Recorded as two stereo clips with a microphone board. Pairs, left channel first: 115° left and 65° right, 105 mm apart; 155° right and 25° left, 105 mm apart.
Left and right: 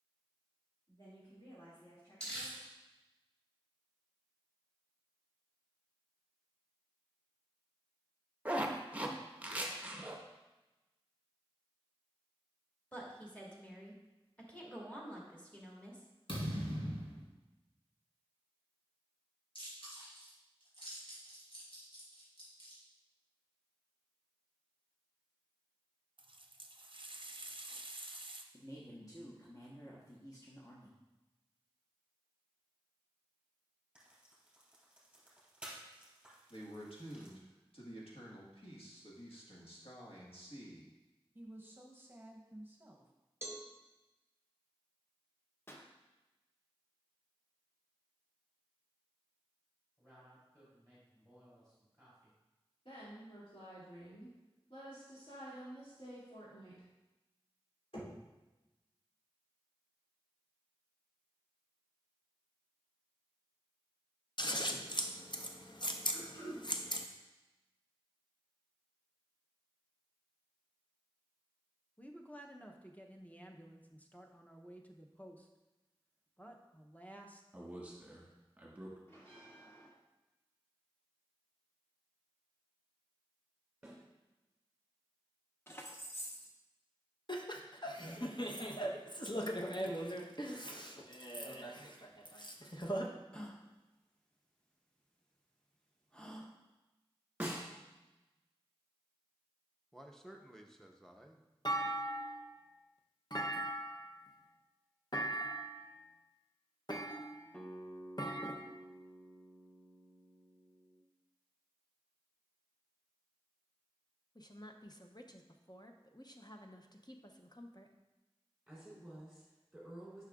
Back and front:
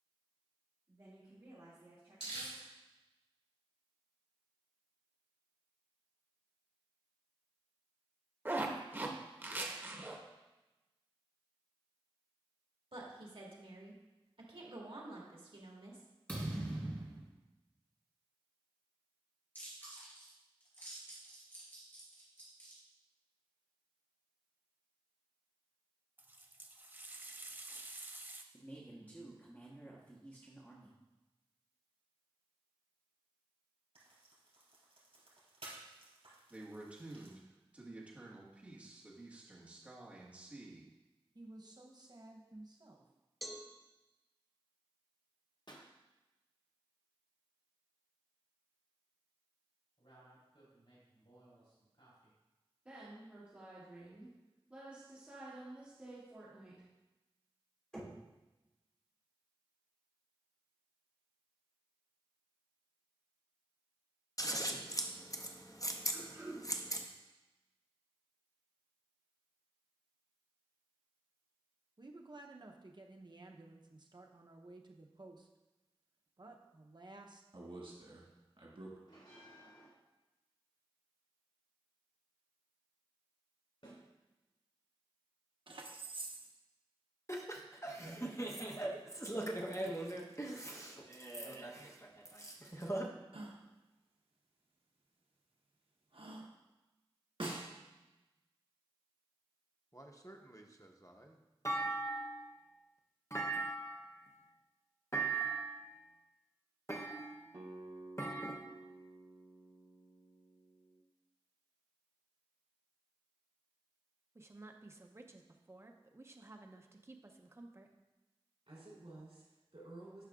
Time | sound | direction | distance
0.9 | a woman speaking | 75° left | 3 m
2.2 | crumpling | 165° right | 4 m
8.4 | a zipper | 15° right | 0.7 m
12.9 | a woman speaking | 40° left | 1.7 m
16.3 | a thud | 130° left | 2.5 m
19.6 | chewing | 130° left | 3 m
26.2 | a running tap | 45° right | 0.5 m
28.5 | a man speaking | 140° left | 1.0 m
34.0 | frying | 15° left | 2.5 m
36.5 | a man speaking | 100° left | 1.6 m
41.4 | a woman speaking | 5° right | 0.9 m
43.4 | a cowbell | 70° right | 0.8 m
45.7 | a pop | 175° left | 0.9 m
50.0 | a man speaking | 165° right | 3.5 m
52.9 | a woman speaking | 100° left | 2.5 m
57.9 | knocking | 120° left | 3 m
64.4 | scissors | 150° left | 0.6 m
66.1 | throat clearing | 80° left | 2.5 m
72.0 | a woman speaking | 40° left | 0.7 m
77.5 | a man speaking | 5° left | 1.4 m
79.1 | a bell | 175° left | 2 m
83.8 | a snare drum | 145° right | 2.5 m
85.7 | keys jangling | 50° left | 0.7 m
87.3 | laughter | 145° left | 0.9 m
93.3 | a gasp | 30° left | 0.7 m
97.4 | a snare drum | 5° left | 1.6 m
99.9 | a man speaking | 165° right | 0.7 m
101.7 | a clunk | 150° left | 0.8 m
107.5 | a guitar | 35° left | 0.7 m
114.3 | a woman speaking | 80° left | 0.6 m
118.7 | a woman speaking | 25° left | 3.5 m